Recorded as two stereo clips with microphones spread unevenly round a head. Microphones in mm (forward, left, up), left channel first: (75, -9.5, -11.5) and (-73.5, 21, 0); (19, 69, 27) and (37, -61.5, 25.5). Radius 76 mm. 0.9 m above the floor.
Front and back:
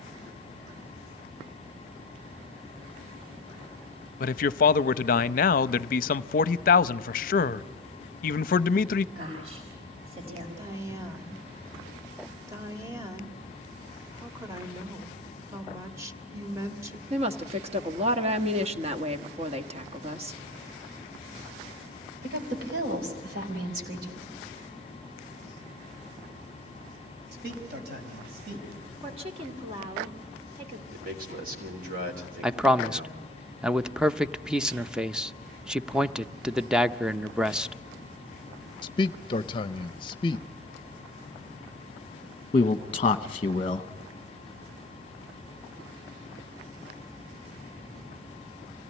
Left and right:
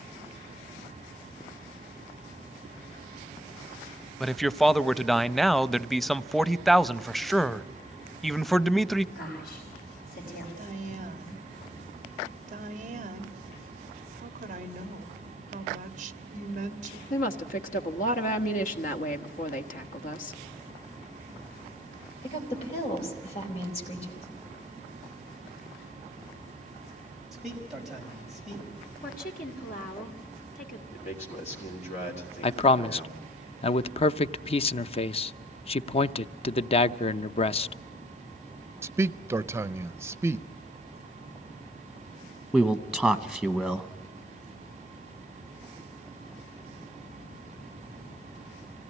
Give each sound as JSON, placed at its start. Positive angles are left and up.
{"t": 4.2, "sound": "a man speaking", "azimuth_deg": 10, "distance_m": 0.6}
{"t": 9.2, "sound": "a woman speaking", "azimuth_deg": 120, "distance_m": 4.0}
{"t": 10.6, "sound": "a woman speaking", "azimuth_deg": -120, "distance_m": 1.6}
{"t": 17.1, "sound": "a woman speaking", "azimuth_deg": 120, "distance_m": 1.3}
{"t": 22.2, "sound": "a woman speaking", "azimuth_deg": 145, "distance_m": 4.0}
{"t": 27.3, "sound": "a man speaking", "azimuth_deg": -170, "distance_m": 5.0}
{"t": 29.0, "sound": "a woman speaking", "azimuth_deg": 115, "distance_m": 2.5}
{"t": 30.9, "sound": "a man speaking", "azimuth_deg": 140, "distance_m": 3.5}
{"t": 32.4, "sound": "a man speaking", "azimuth_deg": 80, "distance_m": 0.6}
{"t": 38.8, "sound": "a man speaking", "azimuth_deg": -25, "distance_m": 0.6}
{"t": 42.5, "sound": "a man speaking", "azimuth_deg": 10, "distance_m": 0.8}